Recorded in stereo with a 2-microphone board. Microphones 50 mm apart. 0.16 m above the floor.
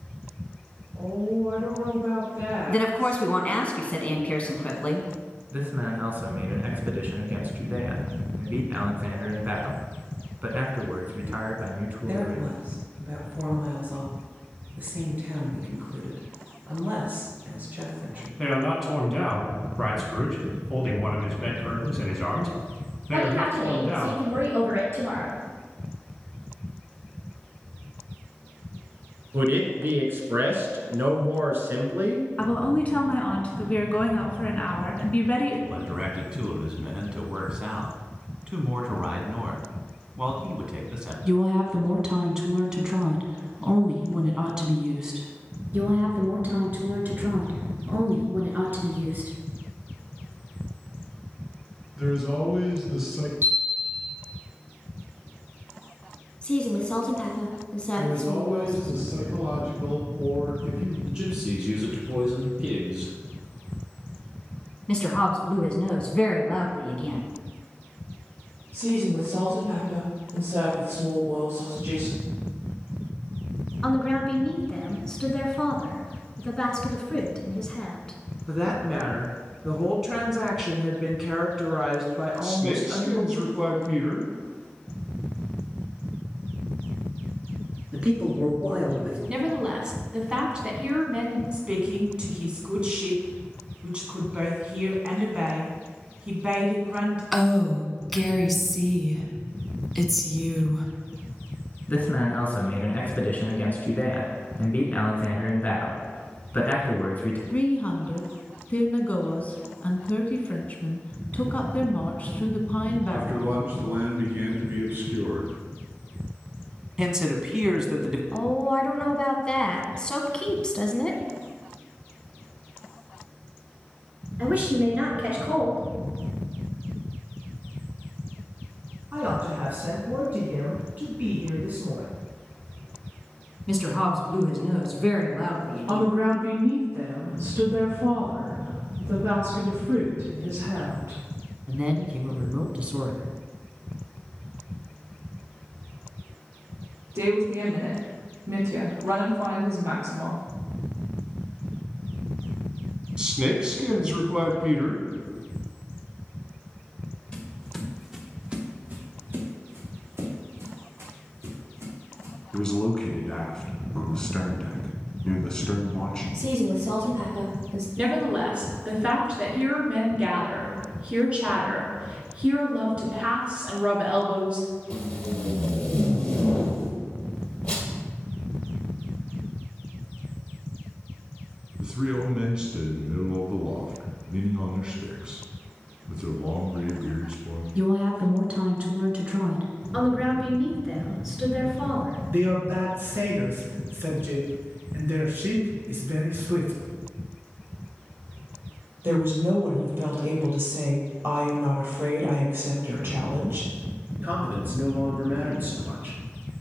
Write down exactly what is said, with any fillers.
Oh, I don't know about that. Then of course we won't ask you, said Anne Pearson quickly. This man also made an expedition against Judea and beat Alexander in battle, but afterwards retired by mutual agreement. There it was, about four miles off. The same town, we concluded. Unless, as Jeff ventured. They are not torn down, cried Scrooge, holding one of his bed curtains in his arms. They are not torn down. So you can worry over it tomorrow. Would it be expressed no more simply? I will only tell my aunt that we are going out for an hour and be ready. One directed two of his men to work south, two more to ride north, while he would take the center. You will have the more time to learn to trot, only when it ought to be used. You will have the more time to learn to trot, only when it ought to be used. There's always the sight. Season with salt and pepper and serve. There's always the psychological, or if you... The gypsies use it to poison pigs. Mister Hobbs blew his nose very loudly again. Season with salt and pepper and serve with small boiled sausages. On the ground beneath them stood their father, with a basket of fruit in his hand. For that matter, the whole transaction had been characterized by almost... Snakes, replied Peter. People were wild with it. Nevertheless, the fact that here men speaking to his good ship, which could both hear and obey, he bade it grunt. Oh, Gary C., it's you. This man also made an expedition against Judea and beat Alexander in battle, but afterwards returned. Three hundred Pirnagoas and thirty Frenchmen took up their march through the pine barrens. After lunch, the land began to be obscured. Hence it appears that the... Oh, I don't know about that. Soap keeps, doesn't it? I wish you may not catch cold. I ought to have sent word to him to be here this morning. Mister Hobbs blew his nose very loudly. On the ground beneath them stood their father, with a basket of fruit in his hand. And then came a remote disorder. Stay with me a minute. Mitya, run and find his Maxima. Snake skins, replied Peter. It was located aft, on the stern deck, near the stern watch. Seasoned with salt and pepper. Nevertheless, the fact that here men gather, here chatter, here love to pass and rub elbows, three old men stood in the middle of the loft, leaning on their sticks, with their long gray beards flowing. You will have the more time to learn to trot. On the ground beneath them stood their father. They are bad sailors, said Jake, and their ship is very swift. There was no one who felt able to say, I am not afraid, I accept your challenge. Confidence no longer mattered so much.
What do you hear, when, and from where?
0.9 s a woman speaking: 55° right (ahead or behind), 3 m
2.7 s a woman speaking: 30° left (ahead or behind), 1.2 m
5.5 s a man speaking: 35° right (ahead or behind), 1.5 m
12.0 s a woman speaking: 40° right (ahead or behind), 3 m
18.4 s a man speaking: 5° left (ahead or behind), 1.4 m
23.1 s a woman speaking: 60° right (ahead or behind), 3 m
29.3 s a man speaking: 50° right (ahead or behind), 1.7 m
32.4 s a woman speaking: 30° left (ahead or behind), 1.4 m
35.7 s a man speaking: 20° right (ahead or behind), 1.2 m
41.2 s a woman speaking: 15° right (ahead or behind), 1.1 m
45.7 s a woman speaking: 40° right (ahead or behind), 2.0 m
52.0 s a man speaking: 5° right (ahead or behind), 2.5 m
53.4 s a chime: 50° right (ahead or behind), 3 m
56.4 s a woman speaking: 20° left (ahead or behind), 1.5 m
58.0 s a man speaking: 45° right (ahead or behind), 3.5 m
61.0 s a man speaking: 20° right (ahead or behind), 1.7 m
64.9 s a woman speaking: 20° left (ahead or behind), 1.2 m
68.7 s a woman speaking: 55° right (ahead or behind), 3.5 m
73.8 s a woman speaking: 15° left (ahead or behind), 1.5 m
78.5 s a woman speaking: 5° right (ahead or behind), 1.2 m
82.4 s a man speaking: 15° right (ahead or behind), 1.8 m
87.9 s a man speaking: 25° right (ahead or behind), 2 m
89.3 s a woman speaking: 20° right (ahead or behind), 1.5 m
91.5 s a woman speaking: 25° right (ahead or behind), 1.7 m
97.3 s a woman speaking: 5° left (ahead or behind), 1.2 m
101.9 s a man speaking: 35° left (ahead or behind), 2 m
107.5 s a woman speaking: 30° left (ahead or behind), 1.2 m
113.1 s a man speaking: 45° right (ahead or behind), 2.5 m
117.0 s a man speaking: 15° right (ahead or behind), 1.0 m
118.3 s a woman speaking: 20° left (ahead or behind), 1.0 m
124.4 s a woman speaking: 35° right (ahead or behind), 2.5 m
129.1 s a man speaking: 40° right (ahead or behind), 1.5 m
133.7 s a woman speaking: centre (ahead or behind), 1.8 m
135.9 s a woman speaking: 65° right (ahead or behind), 3.5 m
141.7 s a man speaking: 25° right (ahead or behind), 1.2 m
147.2 s a woman speaking: 70° right (ahead or behind), 3 m
153.2 s a man speaking: 20° right (ahead or behind), 1.2 m
157.3 s footsteps: 20° left (ahead or behind), 1.9 m; by 162.3 s 75° right (ahead or behind), 5.5 m
162.5 s a man speaking: 15° left (ahead or behind), 1.3 m
166.3 s a woman speaking: 65° right (ahead or behind), 3 m
168.0 s a woman speaking: 25° right (ahead or behind), 2.5 m
174.9 s tape being pulled: 20° left (ahead or behind), 2.5 m
181.8 s a man speaking: 20° right (ahead or behind), 1.1 m
187.8 s a woman speaking: 30° right (ahead or behind), 1.7 m
189.9 s a woman speaking: 5° right (ahead or behind), 2.5 m
192.3 s a man speaking: 50° right (ahead or behind), 2.5 m
199.0 s a woman speaking: 50° right (ahead or behind), 3.5 m
204.2 s a man speaking: 40° right (ahead or behind), 2.5 m